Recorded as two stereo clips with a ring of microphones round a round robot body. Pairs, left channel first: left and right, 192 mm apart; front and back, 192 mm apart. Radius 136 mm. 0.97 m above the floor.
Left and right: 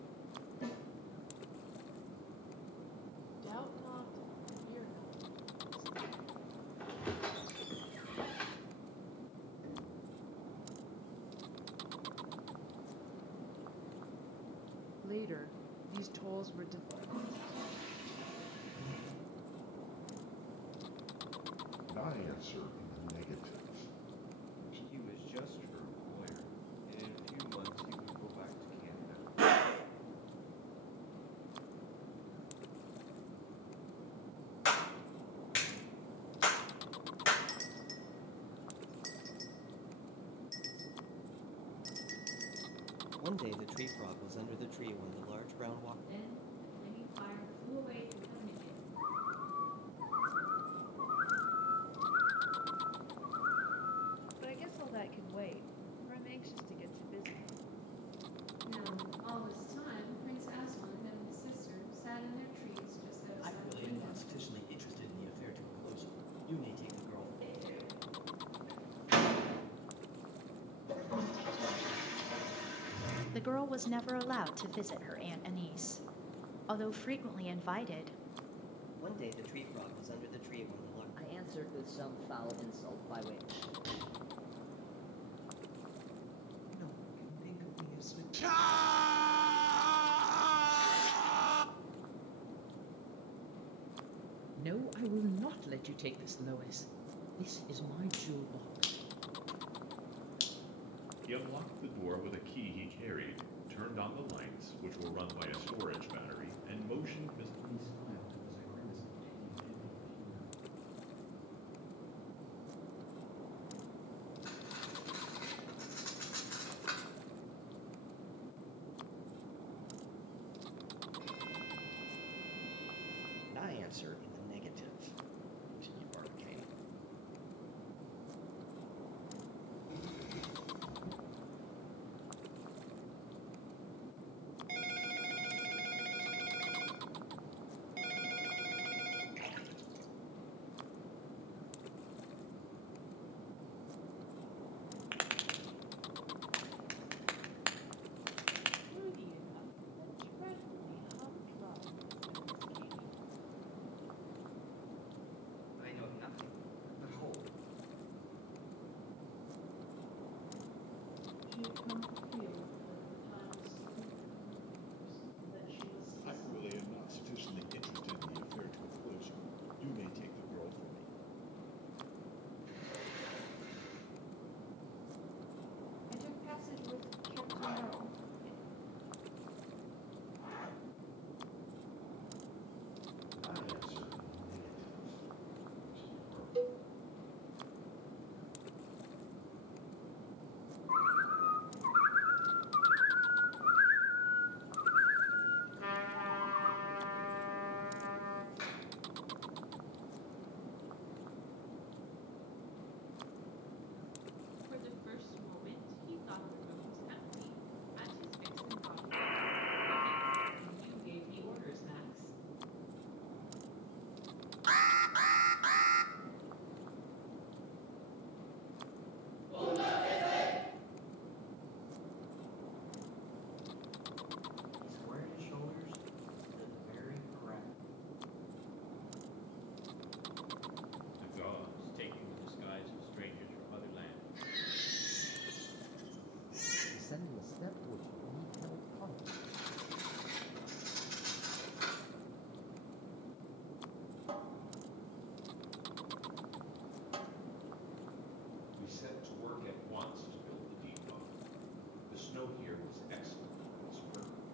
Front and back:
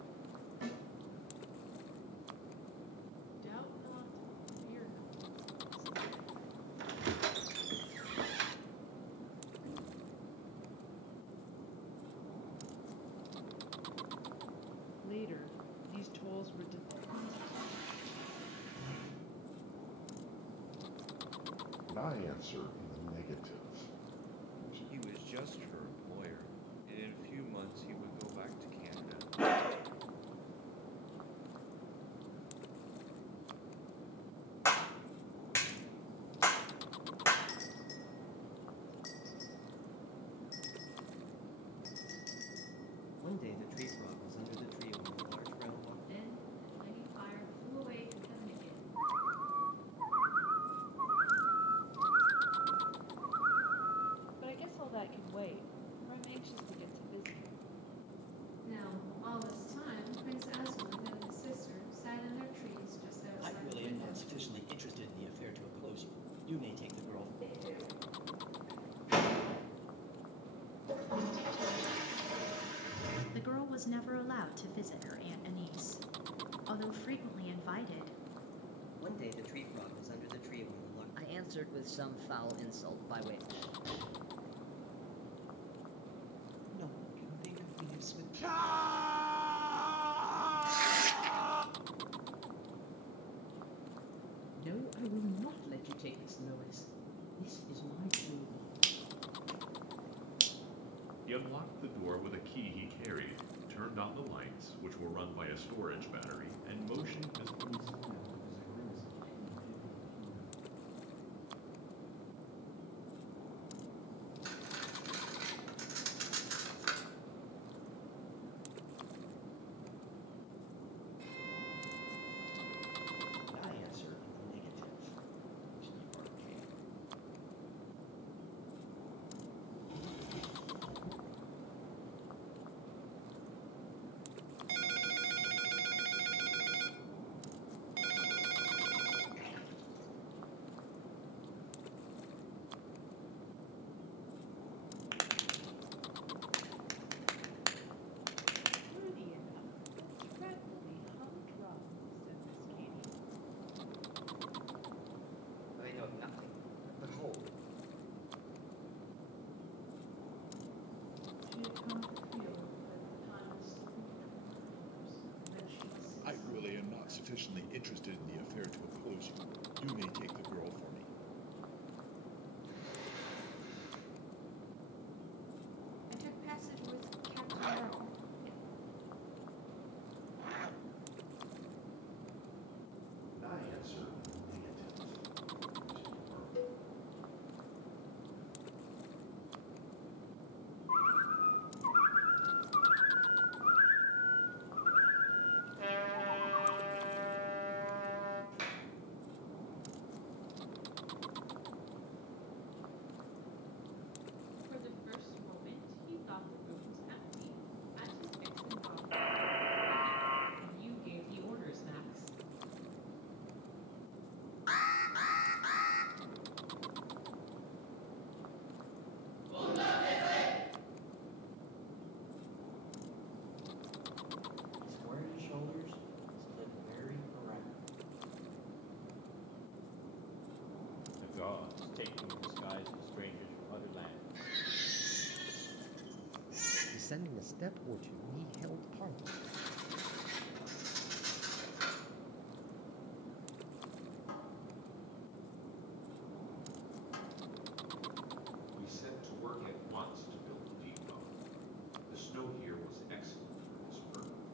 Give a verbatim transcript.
Later, these tolls were divided. My answer in the negative. He was just her employer, and in a few months he would go back to Canada. One day the tree frog was under the tree when the large brown walk. Then the flaming fire flew away to heaven again. But I guess all that can wait, for I'm anxious to get to business. Now, all this time, Prince Asmund and his sister sat in their trees just outside the window. I really am not sufficiently interested in the affair to oppose you. You may take the girl. The girl was never allowed to visit her Aunt Anise, although frequently invited. One day the tree frog was under the tree when the lark... I answered with some foul insult by way... No one can think of me as with... No, I will not let you take this, Lois. This is my jewel box. He unlocked the door with a key he carried, turned on the lights, which were run by a storage battery, and motioned Miss... When he smiled, it was a grimace of pain and confusion. And I answer in the negative, continued Barbicane. Moody enough, but dreadfully humdrum, said Miss Katy. I know nothing, but behold. She had come to feel that the time was slipping between her fingers, and that she must say I something. really am not sufficiently interested in the affair to oppose you. You may take the girl for me. I took passage with Captain Bell. And I answer in the negative, continued Barbicane. For the first moment, he thought the room was empty. At his vixen got a little... And you gave the orders, Max. He squared his shoulders and stood very erect. The gods, taking the disguise of strangers from other lands. Descending a step or two, he held parley. We set to work at once to build the depot. The snow here was excellent for this purpose.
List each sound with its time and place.
0.6 s a snare drum: 160° left, 4 m
3.4 s a woman speaking: 25° left, 1.8 m
6.0 s a squeak: 175° left, 0.8 m
9.6 s knocking: 115° right, 3.5 m
15.0 s a woman speaking: 30° right, 0.7 m
16.9 s a toilet flushing: 165° right, 3.5 m
21.9 s a man speaking: 75° left, 1.1 m
24.9 s a man speaking: 140° left, 1.2 m
29.4 s a scream: 85° right, 1.0 m
34.6 s a clap: 75° left, 3 m
37.5 s a bell: 45° right, 2 m
43.2 s a man speaking: 40° right, 0.6 m
46.0 s a woman speaking: 150° right, 10 m
49.0 s a bird: 105° left, 0.7 m
54.4 s a woman speaking: 55° left, 1.1 m
57.2 s a finger snap: 140° right, 1.0 m
58.6 s a woman speaking: 165° right, 6.5 m
63.4 s a man speaking: 125° left, 2 m
67.4 s a door slam: 90° right, 2.5 m
70.9 s a toilet flushing: 130° left, 6 m
73.3 s a woman speaking: 5° left, 1.1 m
79.0 s a man speaking: 40° left, 1.9 m
81.2 s a man speaking: 175° left, 0.7 m
83.5 s writing: 100° right, 4.5 m
86.7 s a woman speaking: 125° left, 1.7 m
88.3 s a scream: 100° right, 0.5 m
90.7 s tearing paper: 150° left, 0.7 m
94.6 s a woman speaking: 55° right, 0.7 m
98.1 s a finger snap: 125° left, 0.7 m
101.3 s a man speaking: 145° right, 1.2 m
107.6 s a man speaking: 120° right, 8 m
114.5 s cutlery clinking: 170° left, 1.8 m
121.2 s a violin: 155° right, 6 m
123.5 s a man speaking: 55° right, 1.2 m
129.7 s a drawer: 60° left, 3 m
134.7 s a ringtone: 155° right, 0.5 m
139.4 s a splash: 55° right, 1.4 m
145.1 s tapping: 155° right, 0.6 m
148.9 s a woman speaking: 145° right, 0.9 m
155.8 s a man speaking: 110° left, 3 m
161.5 s a woman speaking: 165° left, 4.5 m
166.2 s a man speaking: 145° left, 1.0 m
172.6 s a sliding door: 130° right, 6.5 m
176.1 s a woman speaking: 175° left, 1.5 m
177.5 s a zipper: 165° left, 0.8 m
183.4 s a man speaking: 175° left, 2.5 m
186.6 s a cowbell: 30° right, 1.3 m
190.9 s a bird: 55° left, 0.9 m
195.8 s a trumpet: 125° left, 2.5 m
198.5 s a clap: 130° left, 2.5 m
204.7 s a woman speaking: 130° right, 1.6 m
209.1 s a buzzer: 120° left, 5.5 m
210.6 s a woman speaking: 175° right, 5.5 m
214.7 s an alarm: 50° right, 1.0 m
219.5 s a shout: straight behind, 4 m
224.8 s a man speaking: 130° left, 5.5 m
231.2 s a man speaking: 70° left, 1.1 m
234.3 s a baby crying: 155° left, 5.5 m
236.9 s a man speaking: 155° left, 0.6 m
239.3 s cutlery clinking: 165° right, 8.5 m
244.3 s a cupboard door: 30° right, 1.4 m
248.8 s a man speaking: 150° right, 5 m